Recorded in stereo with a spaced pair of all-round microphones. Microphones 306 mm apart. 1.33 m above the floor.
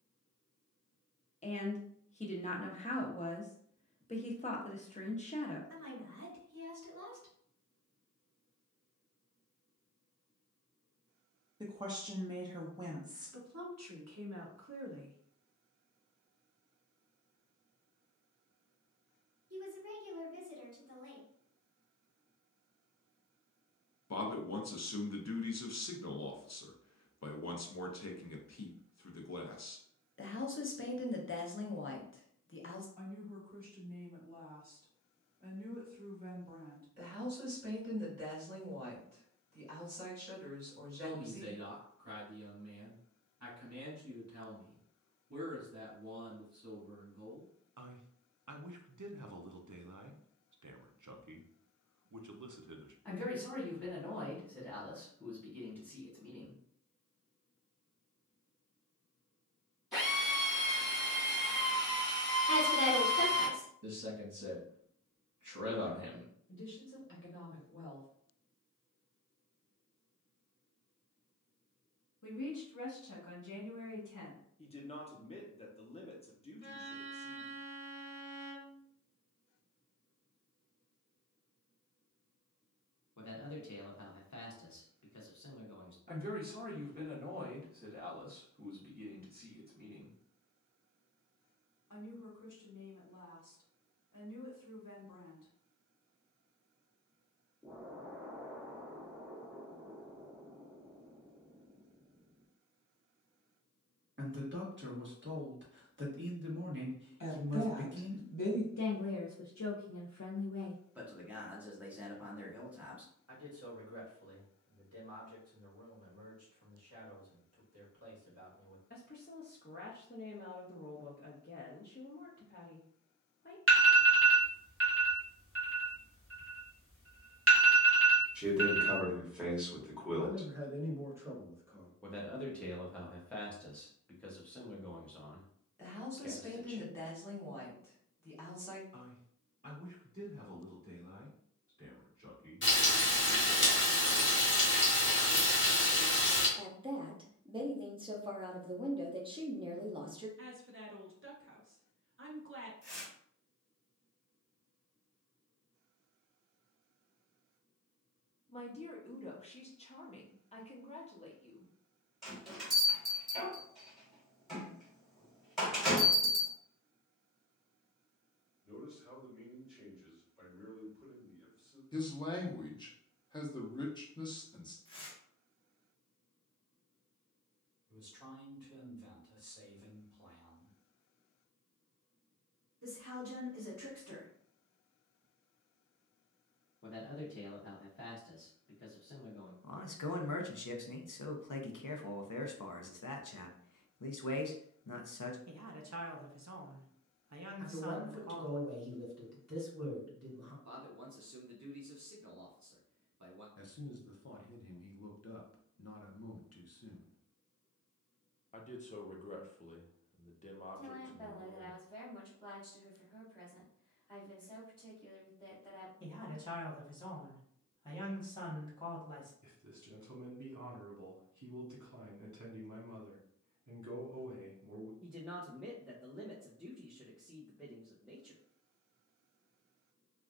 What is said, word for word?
And he did not know how it was, but he thought that a strange shadow. Am I mad? He asked at last. The question made her wince. The plum tree came out clearly. He was a regular visitor to the lake. Bob at once assumed the duties of signal officer by once more taking a peep through the glass. The house was painted in the dazzling white. The house... I knew her Christian name at last. I knew it through Van Brandt. The house was painted in the dazzling white. The outside shutters or jalousie... Tell me, Zadok, cried the young man. I command you to tell me, where is that wand of silver and gold? I... I wish we did have a little daylight, stammered Chunky, which elicited... I'm very sorry you've been annoyed, said Alice, who was beginning to see its meaning. As for that old stuff, the second said, tread on him. Conditions of economic wealth. We reached Reszczuk on January tenth. He did not admit that the limits of duty should exceed. Or that other tale of how Hephaestus, because of similar goings. I'm very sorry you've been annoyed, said Alice, who was beginning to see its meaning. I knew her Christian name at last. I knew it through Van Brandt. And the doctor was told that in the morning At he must that, begin... Billy Danglars was joking in a friendly way. But to the gods, as they sat upon their hilltops... I did so regretfully. The dim objects in the room emerged from the shadows and took their place about me with... As Priscilla scratched the name out of the rollbook again, she remarked to Patty, "Wait." She had then covered her face with the quilt. I never had any more trouble with Carl. Or that other tale of how Hephaestus, because of similar goings on... The house was painted in the dazzling white. The outside... I... I wish we did have a little daylight, stammered Chucky. At that, Betty leaned so far out of the window that she nearly lost her... As for that old duck house, I'm glad... My dear Udo, she's charming. I congratulate you. Notice how the meaning changes by merely putting the emphasis. His language has the richness and... He was trying to invent a saving plan. This Haljan is a trickster. Or that other tale of how Hephaestus, because of similar going... Honest going merchant ships ain't so plaguey careful with their spars as that chap. Leastways, not such... He had a child of his own. A young After son... After one foot to go away, he lifted. This word did not... Bob at once assumed the duties of signal officer. By what... As soon as the thought hit him, he looked up, not a moment too soon. I did so regretfully, and the dim objects... Tell Aunt Bella that I was very much obliged to her for her present. I've been so particular with it that I... He had a child of his own, a young son called Lysa. If this gentleman be honorable, he will decline attending my mother, and go away more... He did not admit that the limits of duty should exceed the biddings of nature.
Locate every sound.
1.4 s a woman speaking: 25° left (ahead or behind), 0.7 m
5.7 s a woman speaking: 55° right (ahead or behind), 1.5 m
11.6 s a woman speaking: 15° right (ahead or behind), 0.5 m
13.3 s a woman speaking: 60° right (ahead or behind), 0.9 m
19.5 s a woman speaking: 50° right (ahead or behind), 1.4 m
24.1 s a man speaking: 60° left (ahead or behind), 0.6 m
30.2 s a woman speaking: 40° left (ahead or behind), 0.7 m
33.0 s a woman speaking: 30° right (ahead or behind), 1.7 m
37.0 s a woman speaking: 55° right (ahead or behind), 1.8 m
41.0 s a man speaking: 60° right (ahead or behind), 2.0 m
47.8 s a man speaking: 75° right (ahead or behind), 0.5 m
53.0 s a man speaking: 5° left (ahead or behind), 1.6 m
59.9 s a drill: centre (ahead or behind), 1.9 m
62.5 s a woman speaking: 60° right (ahead or behind), 1.1 m
63.8 s a man speaking: 70° right (ahead or behind), 1.3 m
66.5 s a woman speaking: 40° left (ahead or behind), 1.1 m
72.2 s a woman speaking: 75° left (ahead or behind), 1.1 m
74.6 s a man speaking: 20° left (ahead or behind), 0.8 m
76.6 s a violin: 35° left (ahead or behind), 1.3 m
83.2 s a man speaking: 65° left (ahead or behind), 0.8 m
86.1 s a man speaking: 30° right (ahead or behind), 1.3 m
91.9 s a woman speaking: 90° left, 1.2 m
97.6 s an explosion: centre (ahead or behind), 0.7 m
104.2 s a man speaking: 40° right (ahead or behind), 1.4 m
107.2 s a woman speaking: 90° left, 1.3 m
108.8 s a woman speaking: 60° left (ahead or behind), 0.5 m
111.0 s a man speaking: 5° right (ahead or behind), 1.1 m
113.3 s a man speaking: 50° right (ahead or behind), 1.6 m
118.9 s a woman speaking: 30° left (ahead or behind), 0.6 m
123.7 s an alarm: 45° right (ahead or behind), 0.9 m
128.3 s a man speaking: 5° right (ahead or behind), 1.4 m
130.2 s a man speaking: 10° right (ahead or behind), 1.1 m
132.0 s a man speaking: 5° left (ahead or behind), 0.8 m
135.8 s a woman speaking: 10° left (ahead or behind), 1.5 m
138.9 s a man speaking: 30° right (ahead or behind), 1.6 m
142.6 s frying: 40° left (ahead or behind), 1.0 m
146.6 s a woman speaking: 15° right (ahead or behind), 0.7 m
150.4 s a woman speaking: 40° right (ahead or behind), 0.7 m
152.8 s tearing paper: 10° right (ahead or behind), 1.8 m
158.5 s a woman speaking: 20° left (ahead or behind), 0.8 m
162.2 s a bell: centre (ahead or behind), 1.7 m
168.6 s a man speaking: centre (ahead or behind), 1.6 m
171.9 s a man speaking: 15° left (ahead or behind), 0.7 m
174.8 s tearing paper: 15° left (ahead or behind), 0.9 m
177.9 s a man speaking: 5° right (ahead or behind), 1.8 m
182.8 s a woman speaking: 65° right (ahead or behind), 1.1 m
186.8 s a man speaking: 40° left (ahead or behind), 0.7 m
189.6 s a man speaking: 80° left, 0.6 m
195.5 s a man speaking: 60° right (ahead or behind), 0.6 m
197.6 s a man speaking: 55° right (ahead or behind), 2.0 m
200.7 s a man speaking: 65° right (ahead or behind), 0.8 m
203.6 s a man speaking: 50° left (ahead or behind), 0.6 m
208.5 s a man speaking: 25° left (ahead or behind), 0.6 m
210.8 s a woman speaking: 5° left (ahead or behind), 1.2 m
216.0 s a man speaking: 15° left (ahead or behind), 1.4 m
219.4 s a man speaking: 70° right (ahead or behind), 1.0 m
225.0 s a man speaking: centre (ahead or behind), 0.7 m